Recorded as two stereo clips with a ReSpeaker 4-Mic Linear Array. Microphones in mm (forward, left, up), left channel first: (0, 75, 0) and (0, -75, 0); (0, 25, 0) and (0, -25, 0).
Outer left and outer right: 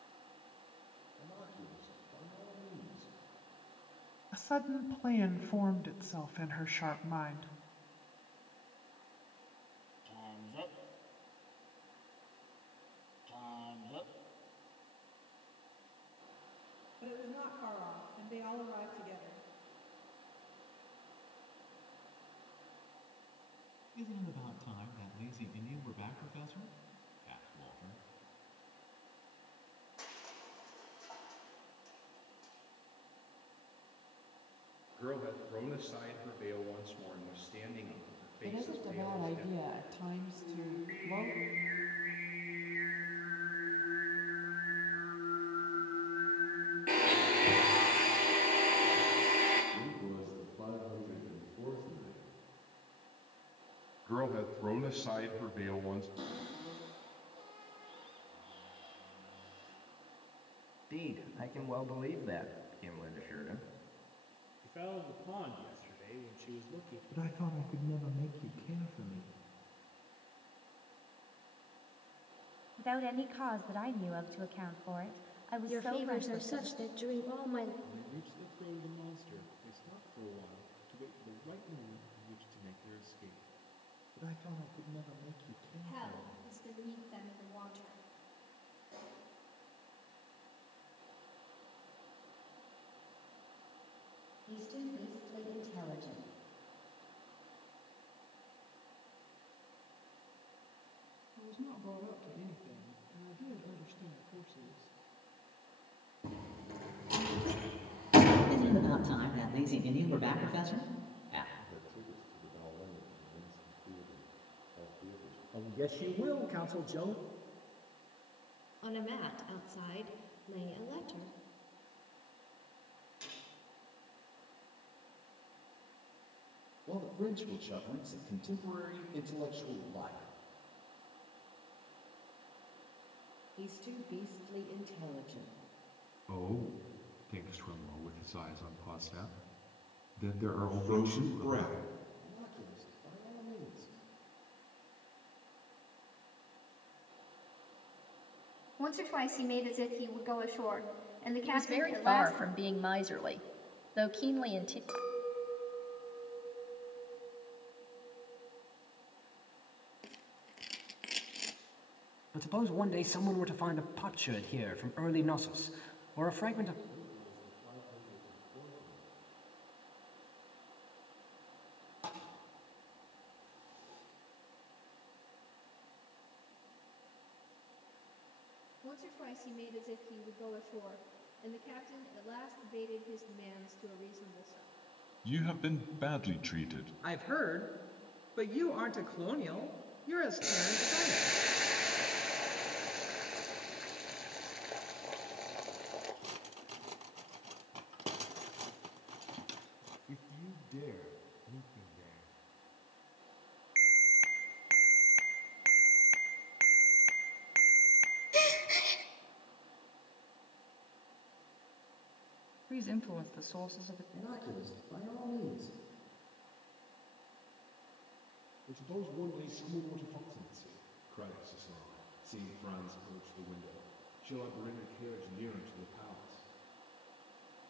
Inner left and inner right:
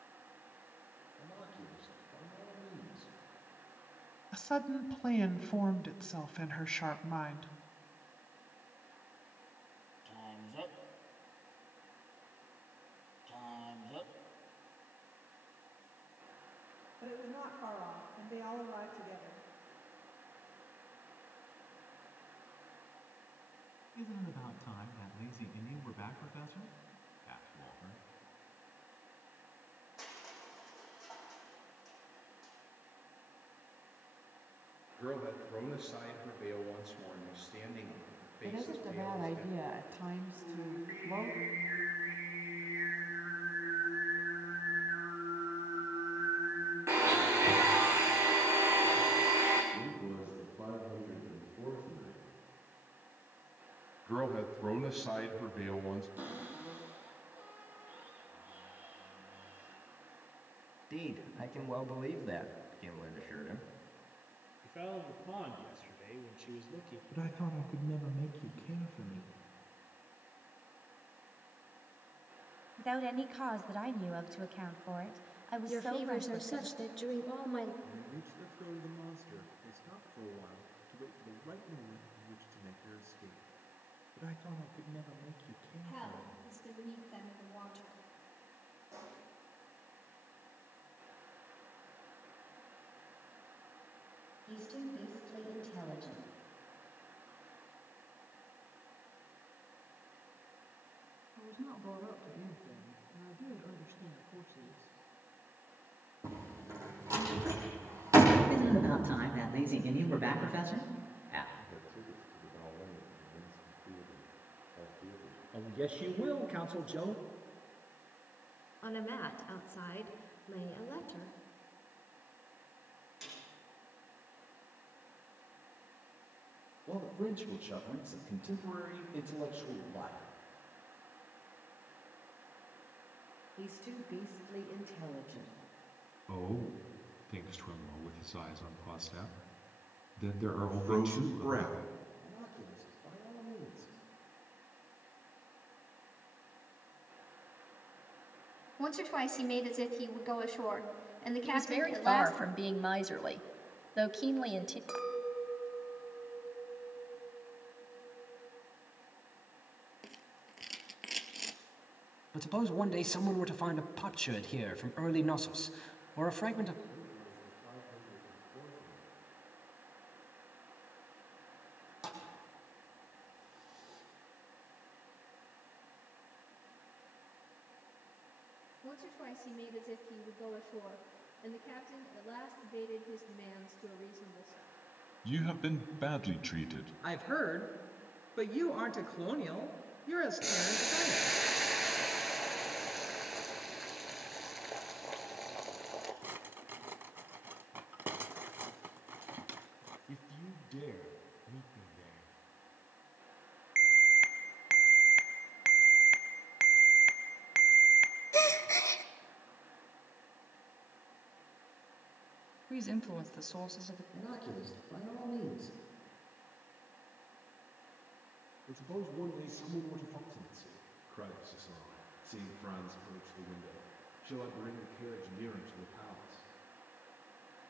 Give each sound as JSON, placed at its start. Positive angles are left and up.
{"t": 1.2, "sound": "a man speaking", "side_deg": -15, "distance_m": 6.0}
{"t": 4.3, "sound": "a woman speaking", "side_deg": 15, "distance_m": 1.0}
{"t": 10.1, "sound": "a man speaking", "side_deg": -5, "distance_m": 2.0}
{"t": 17.0, "sound": "a woman speaking", "side_deg": -75, "distance_m": 5.0}
{"t": 23.9, "sound": "a man speaking", "side_deg": 55, "distance_m": 2.5}
{"t": 30.0, "sound": "crushing", "side_deg": -5, "distance_m": 7.5}
{"t": 35.0, "sound": "a man speaking", "side_deg": -10, "distance_m": 4.0}
{"t": 38.4, "sound": "a woman speaking", "side_deg": -45, "distance_m": 1.3}
{"t": 40.3, "sound": "singing", "side_deg": -80, "distance_m": 7.5}
{"t": 46.9, "sound": "a blender", "side_deg": -65, "distance_m": 4.0}
{"t": 49.7, "sound": "a man speaking", "side_deg": -35, "distance_m": 8.5}
{"t": 54.1, "sound": "a man speaking", "side_deg": 0, "distance_m": 1.7}
{"t": 56.2, "sound": "a cupboard door", "side_deg": -40, "distance_m": 5.0}
{"t": 60.9, "sound": "a man speaking", "side_deg": -15, "distance_m": 1.9}
{"t": 64.6, "sound": "a man speaking", "side_deg": -15, "distance_m": 3.0}
{"t": 67.1, "sound": "a man speaking", "side_deg": 20, "distance_m": 2.0}
{"t": 72.8, "sound": "a woman speaking", "side_deg": -15, "distance_m": 1.0}
{"t": 75.7, "sound": "a woman speaking", "side_deg": 5, "distance_m": 2.5}
{"t": 77.8, "sound": "a man speaking", "side_deg": -65, "distance_m": 2.5}
{"t": 84.2, "sound": "a man speaking", "side_deg": -30, "distance_m": 3.0}
{"t": 85.8, "sound": "a woman speaking", "side_deg": 5, "distance_m": 7.5}
{"t": 88.9, "sound": "a pop", "side_deg": -80, "distance_m": 6.5}
{"t": 94.5, "sound": "a woman speaking", "side_deg": 15, "distance_m": 7.5}
{"t": 101.4, "sound": "a woman speaking", "side_deg": -55, "distance_m": 2.5}
{"t": 106.2, "sound": "a door slam", "side_deg": -70, "distance_m": 6.5}
{"t": 108.5, "sound": "a man speaking", "side_deg": -40, "distance_m": 4.5}
{"t": 111.6, "sound": "a man speaking", "side_deg": -45, "distance_m": 5.5}
{"t": 115.5, "sound": "a man speaking", "side_deg": -25, "distance_m": 2.5}
{"t": 118.8, "sound": "a woman speaking", "side_deg": 45, "distance_m": 2.5}
{"t": 123.2, "sound": "a snare drum", "side_deg": -5, "distance_m": 9.0}
{"t": 126.9, "sound": "a man speaking", "side_deg": -35, "distance_m": 6.0}
{"t": 133.6, "sound": "a woman speaking", "side_deg": -40, "distance_m": 3.5}
{"t": 136.3, "sound": "a man speaking", "side_deg": -15, "distance_m": 2.5}
{"t": 140.7, "sound": "a man speaking", "side_deg": -55, "distance_m": 3.5}
{"t": 142.2, "sound": "a man speaking", "side_deg": -60, "distance_m": 6.0}
{"t": 148.8, "sound": "a woman speaking", "side_deg": 15, "distance_m": 1.8}
{"t": 151.4, "sound": "a woman speaking", "side_deg": -5, "distance_m": 1.1}
{"t": 154.9, "sound": "a clink", "side_deg": -5, "distance_m": 0.6}
{"t": 160.0, "sound": "a rattle", "side_deg": 0, "distance_m": 0.9}
{"t": 162.3, "sound": "a man speaking", "side_deg": 15, "distance_m": 1.1}
{"t": 166.8, "sound": "a man speaking", "side_deg": -80, "distance_m": 6.0}
{"t": 172.0, "sound": "a thud", "side_deg": -10, "distance_m": 4.0}
{"t": 178.8, "sound": "a woman speaking", "side_deg": 20, "distance_m": 2.5}
{"t": 185.2, "sound": "a man speaking", "side_deg": 5, "distance_m": 0.9}
{"t": 187.0, "sound": "a woman speaking", "side_deg": 5, "distance_m": 2.5}
{"t": 190.4, "sound": "boiling", "side_deg": -5, "distance_m": 1.8}
{"t": 196.2, "sound": "a drawer", "side_deg": -50, "distance_m": 0.6}
{"t": 200.1, "sound": "a man speaking", "side_deg": 15, "distance_m": 1.4}
{"t": 203.8, "sound": "an alarm", "side_deg": -15, "distance_m": 0.9}
{"t": 208.3, "sound": "a gasp", "side_deg": 80, "distance_m": 0.7}
{"t": 212.7, "sound": "a woman speaking", "side_deg": 10, "distance_m": 1.0}
{"t": 214.1, "sound": "a man speaking", "side_deg": 15, "distance_m": 7.5}
{"t": 218.7, "sound": "a man speaking", "side_deg": -60, "distance_m": 7.0}
{"t": 220.3, "sound": "a man speaking", "side_deg": -50, "distance_m": 3.0}